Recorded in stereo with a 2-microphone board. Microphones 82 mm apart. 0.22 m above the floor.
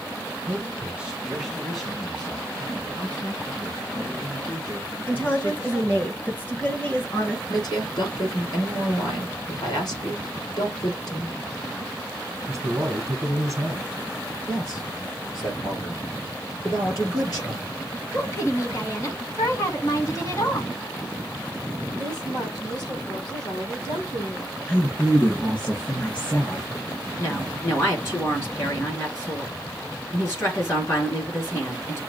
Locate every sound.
0.4 s a man speaking: 25° right (ahead or behind), 1.6 m; by 6.1 s 35° left (ahead or behind), 4.5 m
5.1 s a woman speaking: 20° left (ahead or behind), 2.5 m
7.5 s a woman speaking: 50° left (ahead or behind), 3.5 m
12.5 s a man speaking: 35° right (ahead or behind), 1.5 m
14.5 s a man speaking: 50° left (ahead or behind), 3.5 m
18.1 s a woman speaking: 40° left (ahead or behind), 1.9 m
21.9 s a woman speaking: 50° left (ahead or behind), 5 m
24.7 s a woman speaking: 20° left (ahead or behind), 3 m
27.2 s a woman speaking: 35° left (ahead or behind), 3.5 m